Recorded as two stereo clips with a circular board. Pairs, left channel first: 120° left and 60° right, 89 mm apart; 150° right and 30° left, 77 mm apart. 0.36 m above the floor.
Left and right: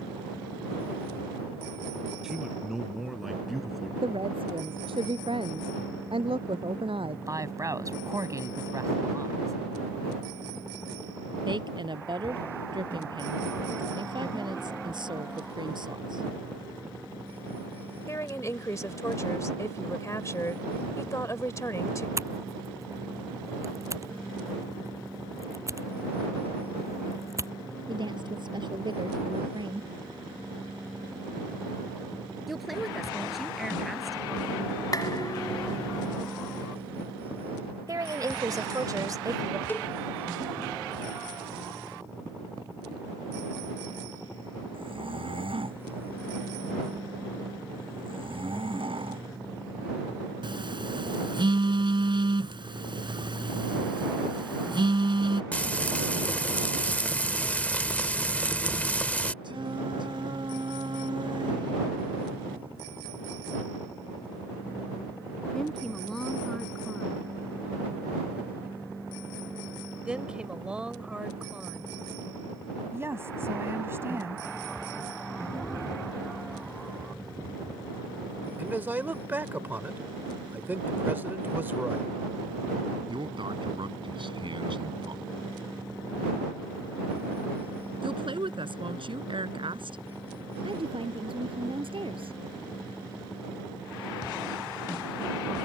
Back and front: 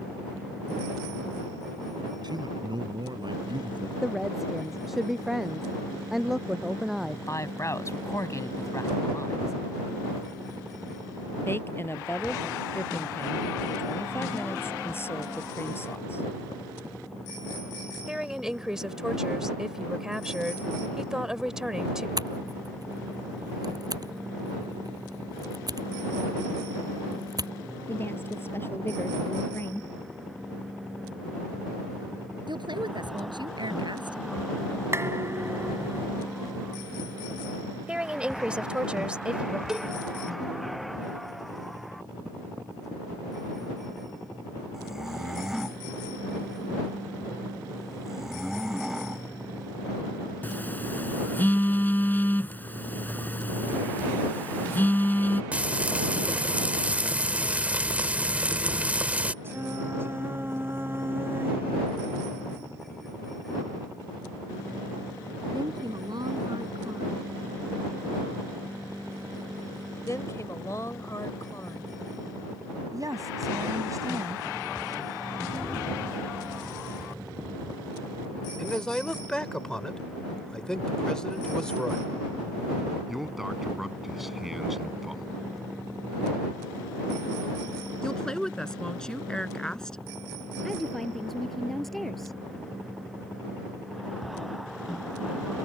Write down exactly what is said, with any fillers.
She looked no more like beautiful. The redskin should be friends and look with open eyes. Five brows were corrugated with wrathful eyes. Bake in a buttered whipping pan for twenty-five minutes and serve with cream sauce. Hearing an increase of tortures if you were captured, he thought of returning to... He danced with special vigor to refrain. You'll play with us, won't you, Aircraft? Hearing an increase of tortures if you were... Then came a long, hard climb. Yes, so I understand. And as I look back upon it, I think the President was right. The old doctor rubbed his hands in thought. You'll play with us, won't you? Eric asked. How'd you find things when you come downstairs?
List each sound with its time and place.
2.2 s a man speaking: 25° left; by 3.9 s 30° left
4.0 s a woman speaking: 55° right
7.3 s a woman speaking: 105° right
11.5 s a woman speaking: 90° right
18.1 s a woman speaking: 105° left
22.2 s scissors: 5° right
27.9 s a woman speaking: 90° right
32.5 s a woman speaking: 30° left
34.9 s dishes clattering: 80° left
37.9 s a woman speaking: 40° right
39.7 s a cowbell: 100° left
44.7 s snoring: 55° right
50.4 s a phone buzzing: 85° right
55.5 s frying: 70° left
59.4 s singing: 30° right
65.5 s a woman speaking: 35° left
70.0 s a woman speaking: 135° right
72.9 s a woman speaking: straight ahead
75.4 s a rattle: 35° left
78.6 s a man speaking: 80° right
83.1 s a man speaking: 55° right
88.0 s a woman speaking: 70° right
90.6 s a woman speaking: 65° right